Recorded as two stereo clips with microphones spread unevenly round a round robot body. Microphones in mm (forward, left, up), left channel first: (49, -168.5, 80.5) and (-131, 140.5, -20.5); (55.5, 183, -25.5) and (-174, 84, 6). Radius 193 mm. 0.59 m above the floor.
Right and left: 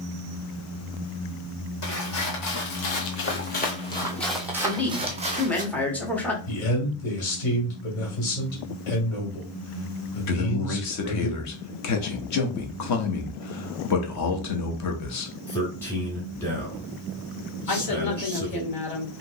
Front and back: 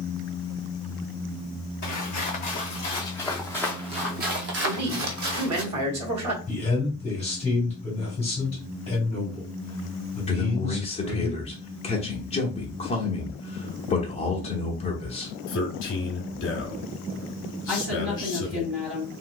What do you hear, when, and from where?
1.8 s footsteps: 30° right, 1.4 m; by 5.6 s 165° right, 1.4 m
4.6 s a man speaking: 155° right, 1.2 m
6.5 s a man speaking: 50° right, 2 m
10.3 s a man speaking: 15° right, 0.9 m
15.5 s a man speaking: 35° left, 1.1 m
17.7 s a woman speaking: 100° right, 1.9 m